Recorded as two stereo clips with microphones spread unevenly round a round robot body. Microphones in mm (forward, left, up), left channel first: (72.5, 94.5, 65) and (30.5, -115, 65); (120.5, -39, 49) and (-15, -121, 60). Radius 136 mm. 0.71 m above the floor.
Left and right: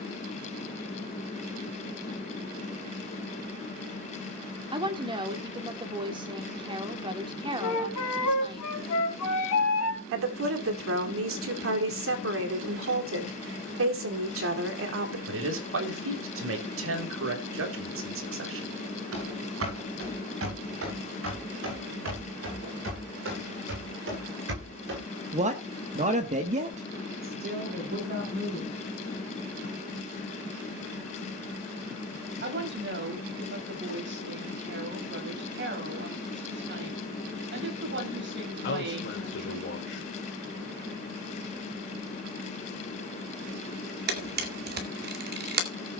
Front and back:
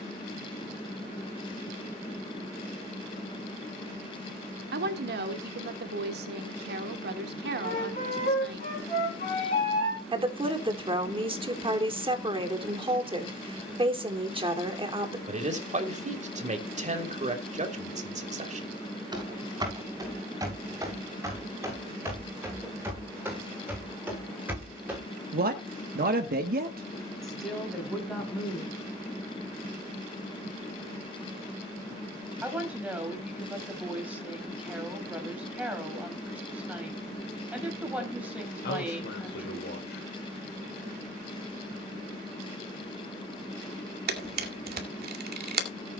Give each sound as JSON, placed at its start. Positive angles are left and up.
{"t": 4.7, "sound": "a woman speaking", "azimuth_deg": -170, "distance_m": 1.6}
{"t": 7.6, "sound": "a flute", "azimuth_deg": 95, "distance_m": 2.5}
{"t": 10.1, "sound": "a woman speaking", "azimuth_deg": -90, "distance_m": 2.5}
{"t": 15.3, "sound": "a man speaking", "azimuth_deg": -105, "distance_m": 2.5}
{"t": 19.1, "sound": "running footsteps", "azimuth_deg": -85, "distance_m": 7.0}
{"t": 25.3, "sound": "a man speaking", "azimuth_deg": -155, "distance_m": 1.1}
{"t": 27.2, "sound": "a woman speaking", "azimuth_deg": -55, "distance_m": 8.0}
{"t": 32.4, "sound": "a woman speaking", "azimuth_deg": -65, "distance_m": 5.0}
{"t": 38.6, "sound": "a man speaking", "azimuth_deg": 45, "distance_m": 2.0}
{"t": 44.1, "sound": "a camera shutter", "azimuth_deg": -140, "distance_m": 2.0}